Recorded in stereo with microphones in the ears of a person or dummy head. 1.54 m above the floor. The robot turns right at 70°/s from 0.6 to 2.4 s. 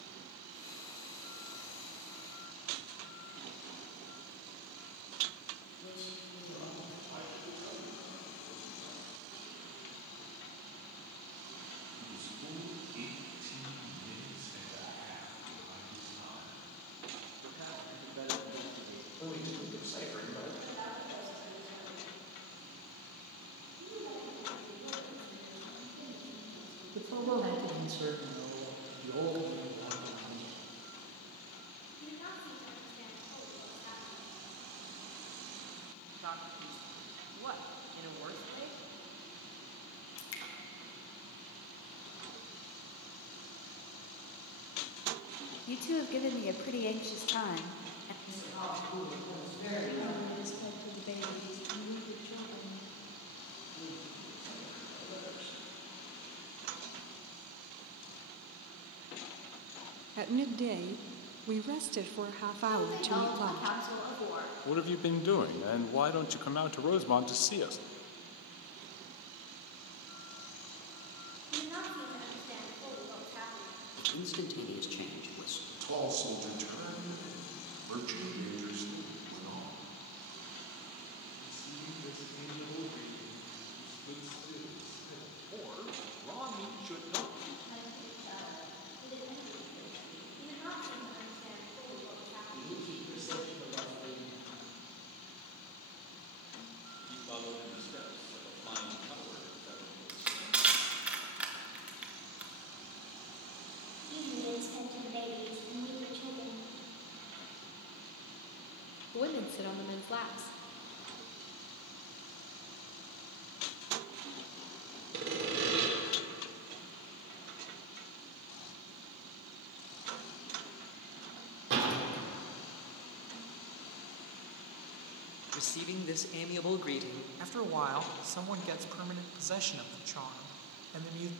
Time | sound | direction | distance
5.7 | a woman speaking | 85° left | 6 m
7.1 | a man speaking | 45° right (ahead or behind) | 3 m
12.0 | a man speaking | 55° right (ahead or behind) | 2 m
17.4 | a man speaking | 85° right | 1.4 m
19.2 | a man speaking | 15° left (ahead or behind) | 5.5 m
20.6 | a woman speaking | 75° right (ahead or behind) | 4 m
23.8 | a woman speaking | 80° right | 4.5 m
26.9 | a man speaking | 60° right (ahead or behind) | 1.2 m
32.0 | a woman speaking | 40° left (ahead or behind) | 4 m
36.2 | a man speaking | 60° right (ahead or behind) | 1.4 m
40.2 | dripping | 75° left (ahead or behind) | 1.4 m
45.7 | a woman speaking | 45° left (ahead or behind) | 0.8 m
48.2 | a woman speaking | 85° left | 6.5 m
49.8 | a woman speaking | 70° left (ahead or behind) | 1.3 m
53.8 | a man speaking | 40° left (ahead or behind) | 3.5 m
60.2 | a woman speaking | 55° right (ahead or behind) | 0.6 m
62.7 | a woman speaking | 80° left | 1.9 m
64.7 | a man speaking | 75° left (ahead or behind) | 0.6 m
71.5 | a woman speaking | 15° right (ahead or behind) | 4 m
74.0 | a man speaking | 70° left (ahead or behind) | 1.4 m
75.7 | a man speaking | 85° right | 2.5 m
81.4 | a man speaking | 55° left (ahead or behind) | 2.5 m
85.5 | a man speaking | 10° right (ahead or behind) | 1.9 m
87.6 | a woman speaking | 45° left (ahead or behind) | 6.5 m
90.4 | a woman speaking | 5° left (ahead or behind) | 4 m
92.5 | a woman speaking | 10° left (ahead or behind) | 5 m
97.1 | a man speaking | 5° left (ahead or behind) | 3 m
100.1 | crushing | 10° right (ahead or behind) | 1.7 m
104.1 | a woman speaking | 35° right (ahead or behind) | 5 m
109.1 | a woman speaking | 50° left (ahead or behind) | 1.1 m
115.1 | sawing | 60° right (ahead or behind) | 3 m
121.7 | a door slam | 70° right (ahead or behind) | 3 m
125.5 | a man speaking | 60° left (ahead or behind) | 1.0 m
127.4 | a man speaking | 65° right (ahead or behind) | 0.8 m